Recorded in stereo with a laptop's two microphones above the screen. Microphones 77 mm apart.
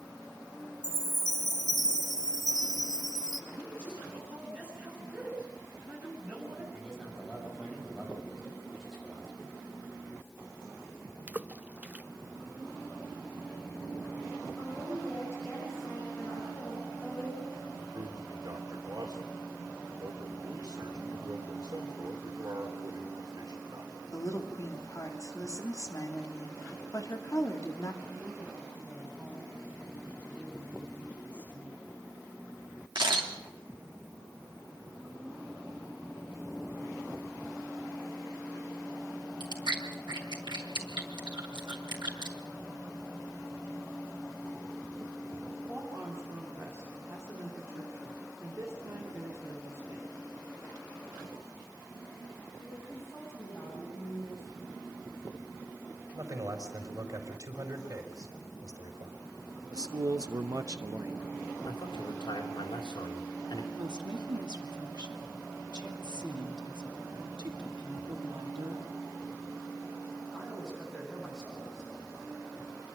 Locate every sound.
0.8 s a chime: 65° left (ahead or behind), 2 m
3.5 s a man speaking: 25° right (ahead or behind), 7.5 m
6.7 s a man speaking: centre (ahead or behind), 5 m
11.3 s a splash: 20° right (ahead or behind), 0.5 m
14.6 s a woman speaking: 20° left (ahead or behind), 6.5 m
17.8 s a man speaking: 60° right (ahead or behind), 3 m
24.1 s a woman speaking: 45° left (ahead or behind), 2 m
28.0 s a woman speaking: 20° right (ahead or behind), 6.5 m
33.0 s a camera shutter: 80° right, 2.5 m
39.4 s chewing: 80° right, 4 m
45.7 s a woman speaking: 40° right (ahead or behind), 2 m
52.6 s a woman speaking: 5° left (ahead or behind), 8.5 m
56.1 s a man speaking: 50° right (ahead or behind), 4.5 m
59.7 s a man speaking: 50° right (ahead or behind), 0.7 m
61.6 s a man speaking: 85° left, 4 m
63.8 s a woman speaking: 65° right (ahead or behind), 2.5 m
70.3 s a man speaking: centre (ahead or behind), 8.5 m